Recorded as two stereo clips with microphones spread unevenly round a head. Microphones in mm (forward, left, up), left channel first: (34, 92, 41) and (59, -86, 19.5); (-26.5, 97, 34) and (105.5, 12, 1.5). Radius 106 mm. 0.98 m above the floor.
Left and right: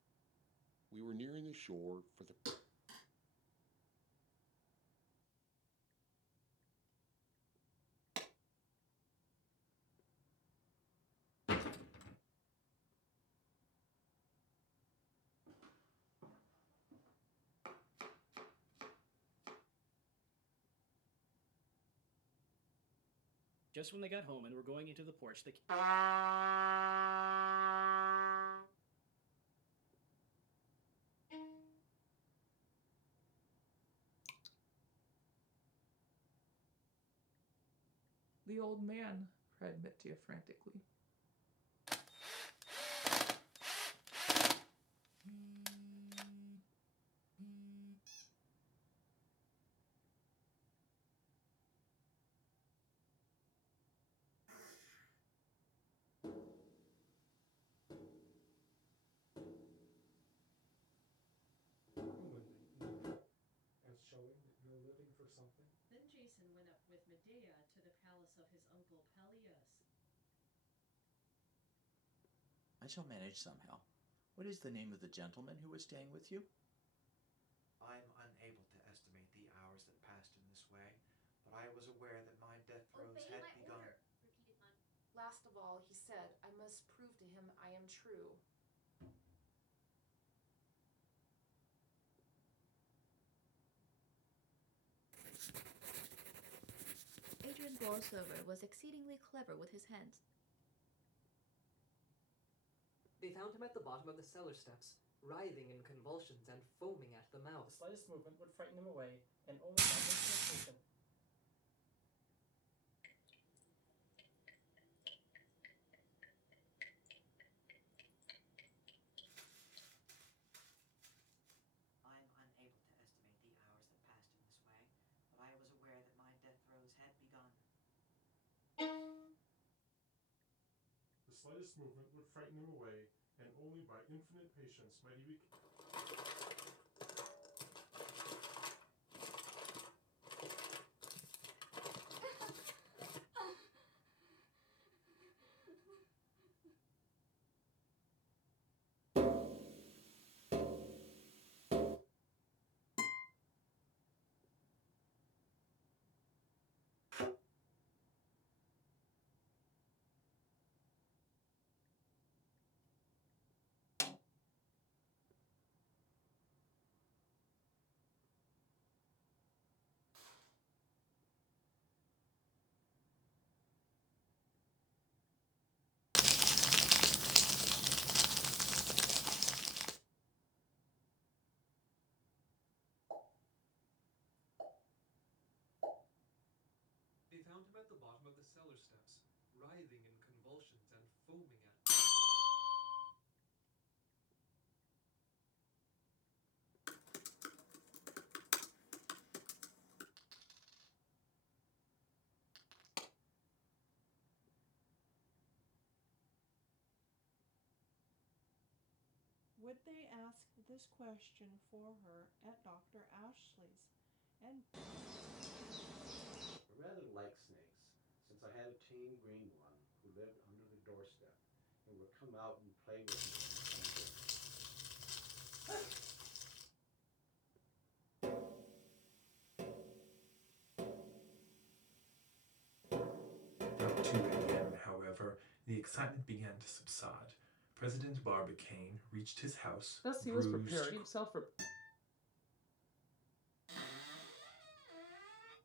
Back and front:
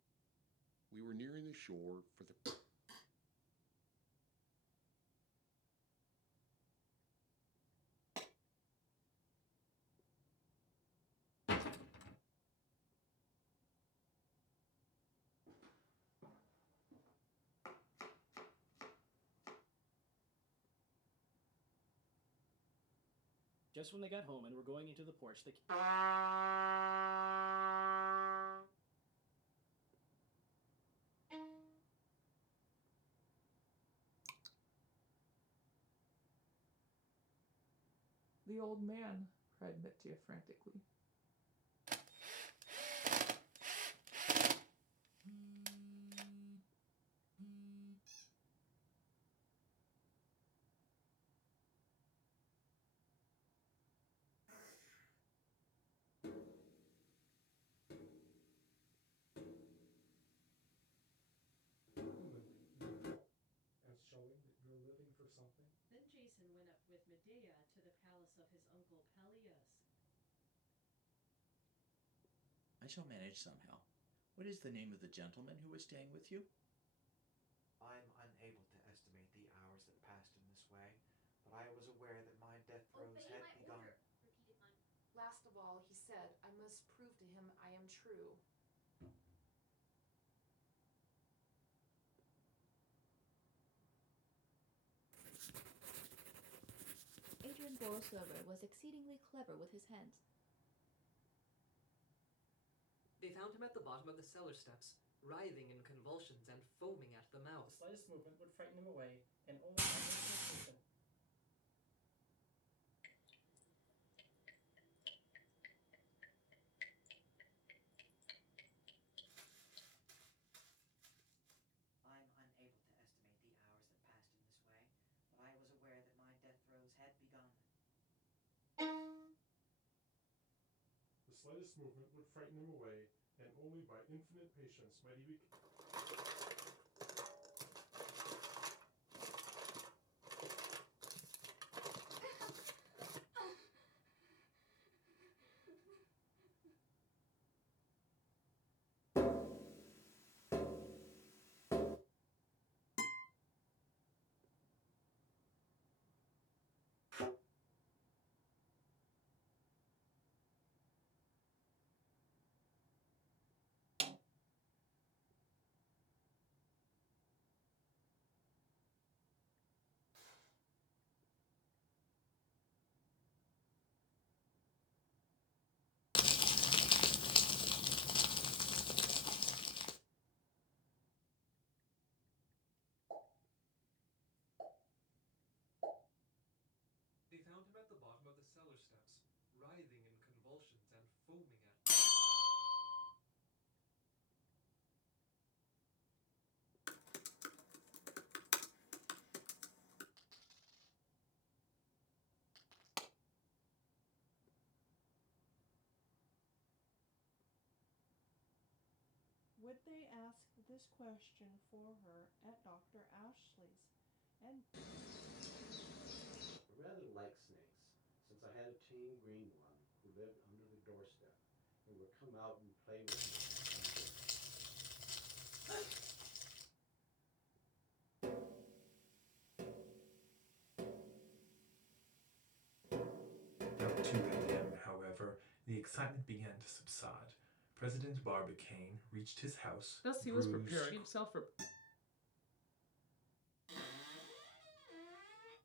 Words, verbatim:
We were nearing the shore for the Just when they got home and were going into the porch, the The old man, cried Mitya frantically. Showing that you're living for something. Then Jason went up with Medea to the palace of his uncle Peleus. I shall manage somehow. What is the name of the gentleman who was staying with you? I am unable to estimate the hours that passed in this way, but I was aware that my death throes Obey had my begun. Order, repeated Mon. Last of all, he said, I must prove to him I am true. Adrian Borlsover was exceedingly clever with his hands. They found him at the bottom of the cellar steps, writhing in convulsions and foaming at the mouth. The slightest movement would frighten him away, and only by incantation. I'm unable to estimate the hours that passed in this way, but I was aware that my death throes had begun. The slightest movement would frighten him away, and only by infinite patience might he be... They found him at the bottom of the cellar steps, writhing in convulsions and foaming at Would they ask this question for her at Doctor Ashley's? And I rather like snakes, since I had a tame green one who lived under the doorstep and would come out and play with me. About two a m, however, the excitement began to subside. President Barbicane reached his house. Thus he was preparing himself for...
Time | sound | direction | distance
0.9 | a man speaking | 25° right | 0.8 m
2.5 | a thud | 80° right | 7 m
8.2 | a clap | 105° right | 1.8 m
11.5 | a door slam | 140° left | 1.6 m
15.5 | footsteps | 85° right | 6 m
17.6 | chopping | 150° right | 1.0 m
23.7 | a man speaking | 85° right | 1.0 m
25.7 | a trumpet | 65° right | 1.0 m
31.3 | a violin | 55° left | 0.9 m
34.2 | dripping | 45° left | 0.6 m
38.5 | a woman speaking | 95° right | 1.0 m
41.9 | a drill | 10° left | 1.0 m
45.2 | a phone buzzing | 40° right | 2 m
48.1 | a squeak | 80° right | 3 m
54.5 | a gunshot | 75° right | 6 m
56.2 | tapping | 170° left | 0.8 m
62.2 | a man speaking | 55° right | 5 m
65.9 | a woman speaking | 55° right | 7.5 m
72.8 | a man speaking | 10° right | 1.3 m
77.8 | a man speaking | 110° right | 3.5 m
82.9 | a woman speaking | 65° right | 5.5 m
85.1 | a woman speaking | 65° right | 3 m
89.0 | a cupboard door | 80° right | 7 m
95.1 | writing | 50° right | 0.6 m
97.4 | a woman speaking | 90° right | 1.0 m
103.2 | a man speaking | 175° left | 2.5 m
107.7 | a man speaking | 15° right | 2.5 m
109.8 | frying | 110° right | 1.4 m
113.0 | dripping | 145° left | 1.5 m
119.2 | crumpling | 55° right | 4 m
122.0 | a man speaking | 85° right | 6 m
128.8 | a violin | 40° left | 1.7 m
131.3 | a man speaking | 85° right | 4.5 m
135.5 | a drawer | 40° left | 1.2 m
142.2 | a gasp | 20° right | 1.9 m
149.2 | tapping | 145° right | 0.6 m
153.0 | a guitar | 165° left | 2 m
157.1 | a thud | 65° right | 4.5 m
164.0 | a snare drum | 20° left | 0.9 m
170.1 | a gunshot | 90° right | 6.5 m
176.2 | crumpling | 160° right | 0.7 m
183.1 | a pop | 85° right | 5.5 m
187.3 | a man speaking | 70° right | 6 m
191.9 | a bell | 110° left | 1.2 m
196.9 | typing on a keyboard | 135° left | 1.0 m
200.2 | a dropped coin | 110° right | 3 m
203.0 | a clap | 55° left | 1.5 m
209.6 | a woman speaking | 140° right | 1.3 m
214.7 | a bird | 165° right | 0.9 m
216.7 | a man speaking | 70° right | 3.5 m
223.1 | crumpling | 115° left | 2.5 m
225.7 | a sneeze | straight behind | 2.5 m
228.2 | tapping | 45° right | 1.1 m
233.8 | a man speaking | 65° right | 6 m
240.0 | a woman speaking | 175° left | 1.5 m
241.6 | a guitar | 60° right | 6.5 m
243.7 | a cupboard door | 55° right | 6 m